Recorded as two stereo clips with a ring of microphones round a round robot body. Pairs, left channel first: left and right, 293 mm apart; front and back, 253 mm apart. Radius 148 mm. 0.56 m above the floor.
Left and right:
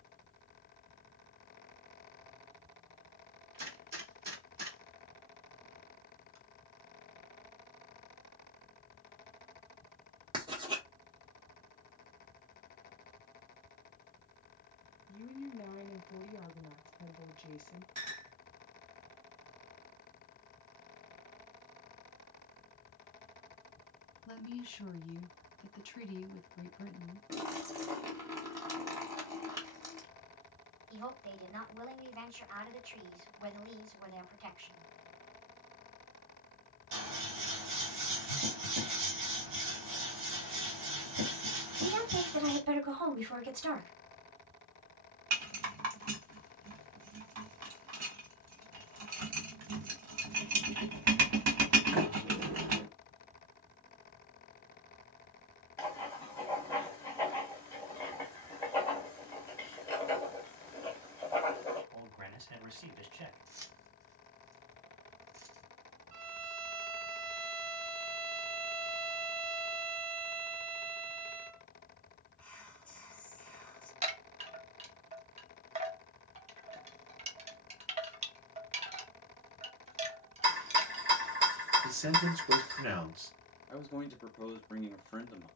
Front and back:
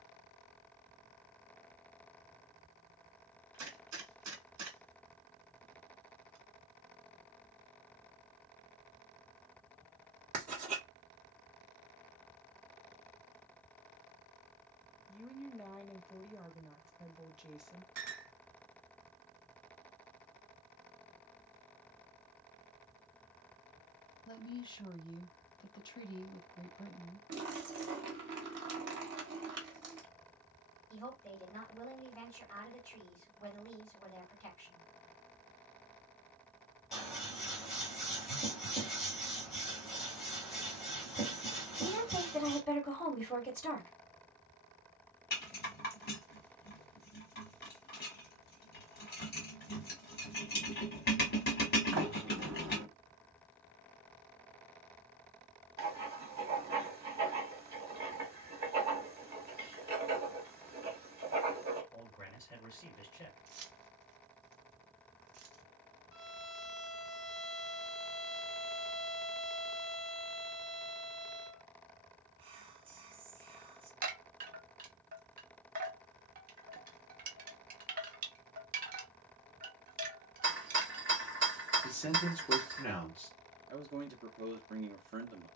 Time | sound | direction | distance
3.5 | a gunshot | 150° right | 1.5 m
10.3 | writing | 150° right | 1.4 m
15.1 | a woman speaking | 95° left | 0.9 m
17.9 | a clink | 155° right | 1.3 m
24.3 | a woman speaking | 70° left | 0.8 m
27.3 | a splash | 165° right | 1.4 m
30.9 | a woman speaking | 85° right | 1.7 m
36.9 | scissors | 90° right | 1.8 m
41.8 | a woman speaking | 80° right | 1.9 m
45.3 | a rattle | 55° right | 1.1 m
51.9 | a sliding door | 130° right | 1.8 m
55.8 | writing | 165° left | 1.4 m
61.9 | a man speaking | 80° right | 1.7 m
63.5 | keys jangling | 170° right | 0.7 m
66.1 | a violin | 80° right | 1.4 m
72.4 | whispering | 165° left | 0.6 m
74.0 | a chime | 145° right | 0.7 m
80.4 | a rattle | 150° right | 1.8 m
81.8 | a man speaking | 80° right | 1.3 m
83.7 | a man speaking | 165° left | 0.7 m